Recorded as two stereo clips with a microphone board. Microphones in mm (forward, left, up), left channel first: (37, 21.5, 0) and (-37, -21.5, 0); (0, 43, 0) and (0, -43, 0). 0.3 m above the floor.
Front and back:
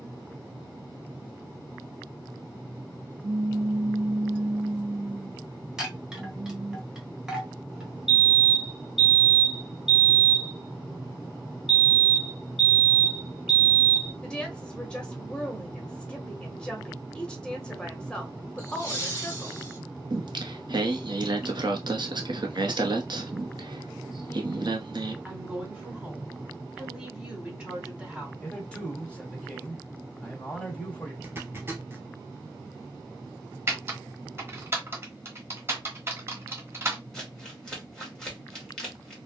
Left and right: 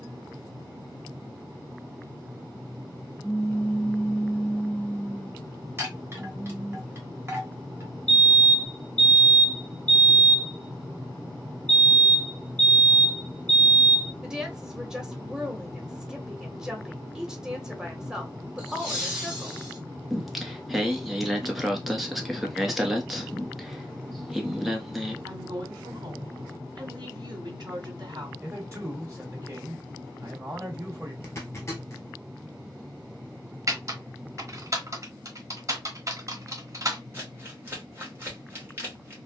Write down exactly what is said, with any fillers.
The dances were just whirling and skipping and jumping, each dancer by himself, but all in a circle. Hej, jag gillar inte att prata så jag ska sjunga istället. Himlen är... I'm going from home and leave you in charge of the house. Hitherto, said the king, I have honored you for your...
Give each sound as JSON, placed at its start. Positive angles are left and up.
{"t": 3.2, "sound": "a pop", "azimuth_deg": 155, "distance_m": 0.5}
{"t": 5.8, "sound": "a chime", "azimuth_deg": -75, "distance_m": 1.4}
{"t": 8.1, "sound": "a fire alarm", "azimuth_deg": 125, "distance_m": 2.0}
{"t": 14.2, "sound": "a woman speaking", "azimuth_deg": -25, "distance_m": 1.0}
{"t": 18.6, "sound": "laughter", "azimuth_deg": -25, "distance_m": 2.0}
{"t": 20.1, "sound": "singing", "azimuth_deg": 180, "distance_m": 0.8}
{"t": 25.2, "sound": "a woman speaking", "azimuth_deg": -70, "distance_m": 2.0}
{"t": 28.4, "sound": "a man speaking", "azimuth_deg": -45, "distance_m": 2.0}
{"t": 31.2, "sound": "a zipper", "azimuth_deg": 145, "distance_m": 1.1}
{"t": 33.7, "sound": "typing on a keyboard", "azimuth_deg": -110, "distance_m": 1.1}
{"t": 37.1, "sound": "crumpling", "azimuth_deg": -50, "distance_m": 1.6}